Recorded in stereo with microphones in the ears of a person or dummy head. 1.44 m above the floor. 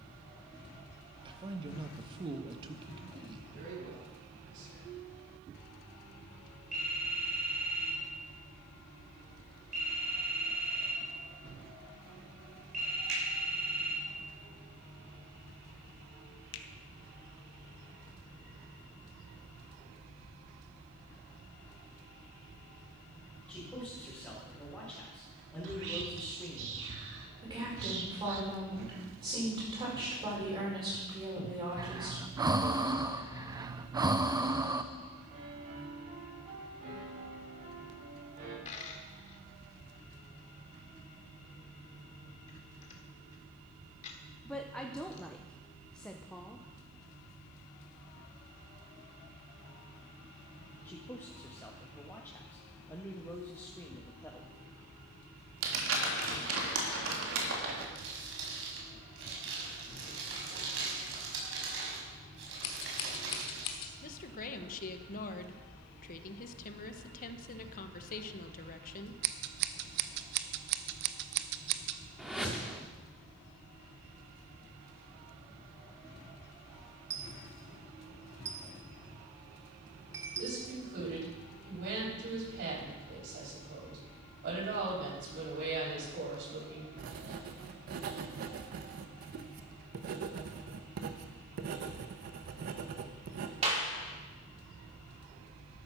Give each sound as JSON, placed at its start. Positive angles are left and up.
{"t": 1.2, "sound": "a man speaking", "side_deg": -25, "distance_m": 1.5}
{"t": 3.5, "sound": "a man speaking", "side_deg": -70, "distance_m": 8.0}
{"t": 6.7, "sound": "a phone ringing", "side_deg": -55, "distance_m": 5.0}
{"t": 13.1, "sound": "a finger snap", "side_deg": -70, "distance_m": 6.5}
{"t": 16.5, "sound": "a finger snap", "side_deg": 70, "distance_m": 1.5}
{"t": 23.5, "sound": "a man speaking", "side_deg": 5, "distance_m": 5.5}
{"t": 25.6, "sound": "whispering", "side_deg": -70, "distance_m": 3.5}
{"t": 27.4, "sound": "a woman speaking", "side_deg": -30, "distance_m": 6.0}
{"t": 31.8, "sound": "breathing", "side_deg": -25, "distance_m": 0.6}
{"t": 35.3, "sound": "a piano", "side_deg": -50, "distance_m": 7.0}
{"t": 38.6, "sound": "a dropped coin", "side_deg": 40, "distance_m": 1.7}
{"t": 44.5, "sound": "a woman speaking", "side_deg": 5, "distance_m": 1.0}
{"t": 50.9, "sound": "a man speaking", "side_deg": 15, "distance_m": 1.5}
{"t": 55.6, "sound": "crumpling", "side_deg": -80, "distance_m": 3.0}
{"t": 58.0, "sound": "crumpling", "side_deg": -80, "distance_m": 5.0}
{"t": 62.6, "sound": "scissors", "side_deg": 25, "distance_m": 1.1}
{"t": 64.0, "sound": "a woman speaking", "side_deg": 50, "distance_m": 1.2}
{"t": 69.2, "sound": "scissors", "side_deg": -60, "distance_m": 0.7}
{"t": 72.2, "sound": "a whoosh", "side_deg": -5, "distance_m": 2.0}
{"t": 77.1, "sound": "a dropped coin", "side_deg": -15, "distance_m": 1.3}
{"t": 80.4, "sound": "a woman speaking", "side_deg": -65, "distance_m": 8.5}
{"t": 87.0, "sound": "writing", "side_deg": -55, "distance_m": 1.1}
{"t": 93.6, "sound": "a clap", "side_deg": -35, "distance_m": 3.5}